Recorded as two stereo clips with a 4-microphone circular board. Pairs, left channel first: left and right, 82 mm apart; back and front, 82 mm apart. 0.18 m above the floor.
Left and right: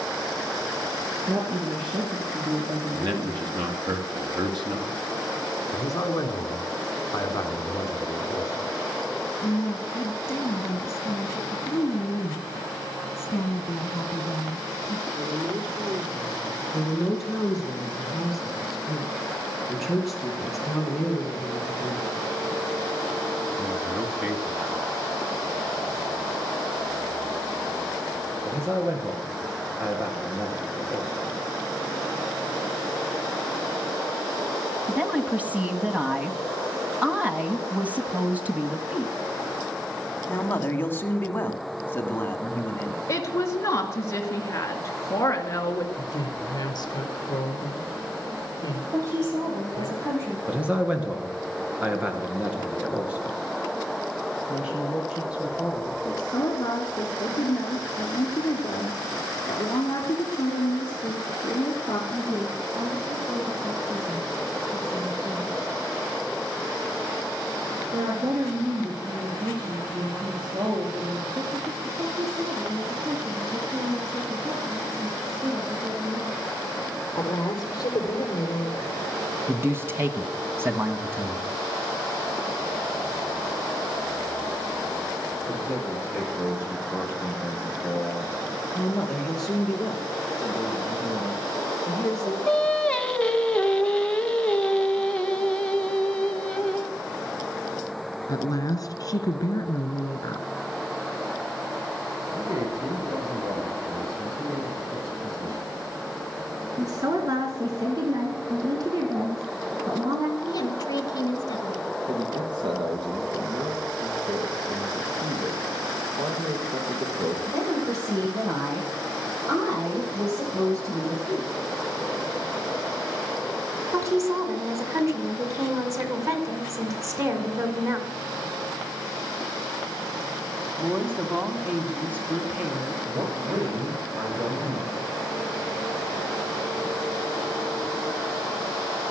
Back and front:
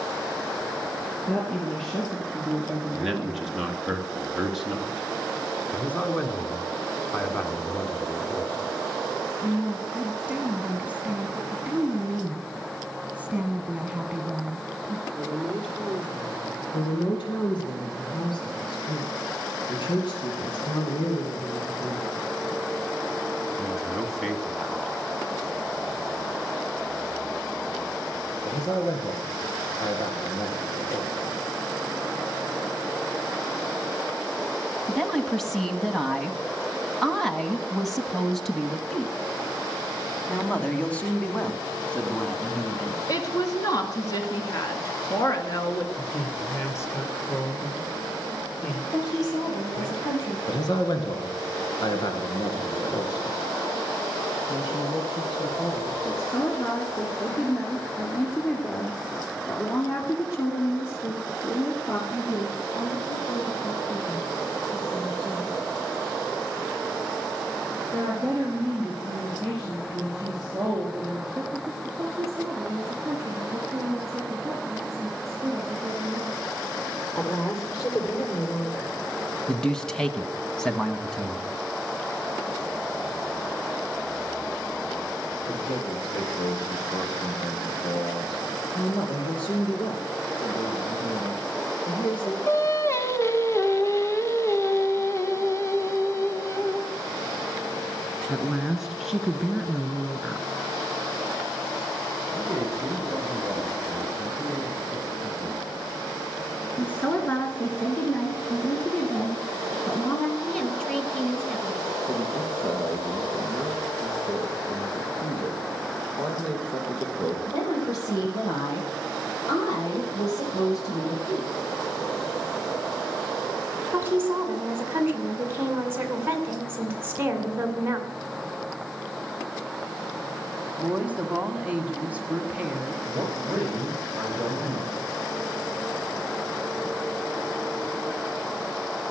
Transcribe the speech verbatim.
Net is not hurtful, hurts not.其實因為同拜拜冇乜就冇。唔係，佢叮唔到聲，叮唔聲嘅下邊嘅。There were no townsmen in the house of his church. The church students found many of them at the door. There was no faces. 其實因為同拜拜冇乜。Then I perceived that I, I was supposed to be the thief. Now, Mother, you'll soon be well, said the lad when he went in. It was not as if he had Coronel with him. But he saw it as a country. But as I went on, I abandoned nothing else. And she looked into the hall. It so was that they could know and into the door that long after the children were asleep, three o'clock and he was almost before the whole evening. There are better means of communication between two souls than but he saw them as a country and looked to him as if he felt perhaps and still before he was. At last she could bear it no longer. The deuce take it, said my Uncle Toby. The pilgrims take those who first went in to balls. Now, Mother, you'll soon be well, said the lad when he went in. For here's a... At last, she could bear it no longer. And so at last they said good night and went to their beds, but long after him, trade came in everywhere. For the exiles in the North Castle of Kansas Cedar hardly accepted the cloak. Then I perceived that I, I was supposed to be the thief. But he saw them as a countryman who came on certain fete days and stared with open mouth. Boys of all ages were paired. What ring? I don't know.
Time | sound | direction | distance
1.3 | a woman speaking | 105° right | 3.5 m
2.9 | a man speaking | 85° right | 3 m
5.7 | a man speaking | 120° left | 1.9 m
9.4 | a woman speaking | 65° left | 1.7 m
15.2 | a woman speaking | 75° right | 4.5 m
16.7 | a woman speaking | straight behind | 4 m
23.6 | a man speaking | 85° right | 1.6 m
28.4 | a man speaking | 145° right | 4.5 m
34.9 | a woman speaking | 105° right | 1.2 m
40.3 | a man speaking | 125° left | 1.5 m
43.1 | a woman speaking | 140° left | 2.5 m
46.0 | a woman speaking | 125° left | 3 m
48.9 | a woman speaking | 140° right | 6.5 m
50.5 | a man speaking | 160° right | 2.5 m
54.5 | a man speaking | 165° right | 5.5 m
56.0 | a woman speaking | 130° left | 3 m
62.1 | a woman speaking | 120° right | 6 m
67.9 | a woman speaking | 90° right | 5.5 m
72.0 | a woman speaking | 50° right | 5 m
77.2 | a woman speaking | 135° left | 5.5 m
79.5 | a man speaking | 105° right | 1.3 m
85.5 | a man speaking | 150° right | 7.5 m
88.8 | a man speaking | 175° left | 4.5 m
92.5 | singing | 160° left | 1.1 m
98.3 | a woman speaking | 85° left | 2 m
102.3 | a man speaking | 60° right | 5.5 m
106.8 | a woman speaking | 115° right | 2.0 m
110.4 | a woman speaking | 100° left | 1.8 m
112.1 | a man speaking | 105° right | 4.5 m
117.5 | a woman speaking | 135° right | 9 m
123.9 | a woman speaking | 55° right | 2.5 m
130.8 | a woman speaking | 55° right | 1.5 m
133.1 | a man speaking | 70° right | 7 m